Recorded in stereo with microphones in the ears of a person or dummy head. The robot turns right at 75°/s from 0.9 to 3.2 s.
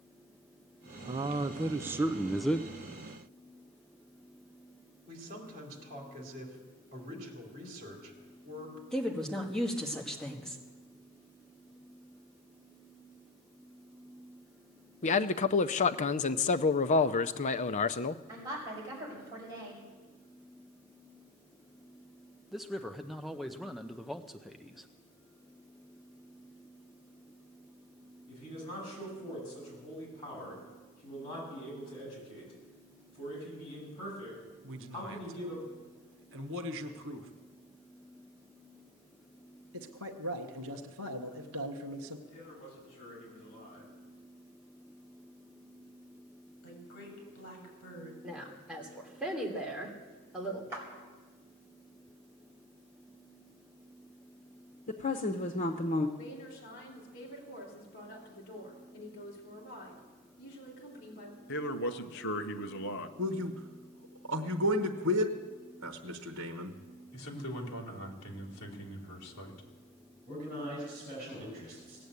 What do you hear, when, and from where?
1.1 s a man speaking: 20° right (ahead or behind), 0.6 m; by 2.7 s 5° left (ahead or behind), 0.6 m
5.1 s a man speaking: 40° right (ahead or behind), 3.5 m
8.9 s a woman speaking: 5° left (ahead or behind), 1.9 m
15.0 s a man speaking: 35° left (ahead or behind), 0.5 m
18.3 s a woman speaking: 20° right (ahead or behind), 6 m
22.5 s a man speaking: centre (ahead or behind), 0.7 m
28.3 s a man speaking: 30° left (ahead or behind), 7 m
34.6 s a man speaking: 65° right (ahead or behind), 1.1 m
39.7 s a man speaking: 70° right (ahead or behind), 0.8 m
42.3 s a man speaking: 35° left (ahead or behind), 10 m
46.6 s a woman speaking: 55° left (ahead or behind), 8 m
48.2 s a woman speaking: 5° right (ahead or behind), 3 m
50.7 s a clap: 10° right (ahead or behind), 4 m
54.9 s a woman speaking: 35° left (ahead or behind), 1.0 m
56.2 s a woman speaking: 55° left (ahead or behind), 2.5 m
61.5 s a man speaking: 55° left (ahead or behind), 0.8 m
63.2 s a man speaking: 75° right (ahead or behind), 1.0 m
67.1 s a man speaking: 55° left (ahead or behind), 3.5 m
70.3 s a man speaking: 40° right (ahead or behind), 5.5 m